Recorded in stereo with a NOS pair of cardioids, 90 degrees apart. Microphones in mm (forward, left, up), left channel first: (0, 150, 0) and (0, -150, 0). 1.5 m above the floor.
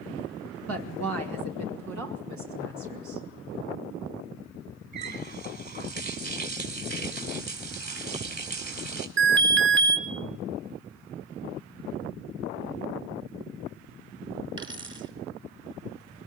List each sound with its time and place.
0.7 s a woman speaking: 50° right, 2.5 m; by 3.2 s 70° right, 4 m
4.9 s a running tap: 35° right, 5.5 m
9.2 s an alarm: 35° right, 4.5 m
14.6 s a dropped coin: 40° right, 5 m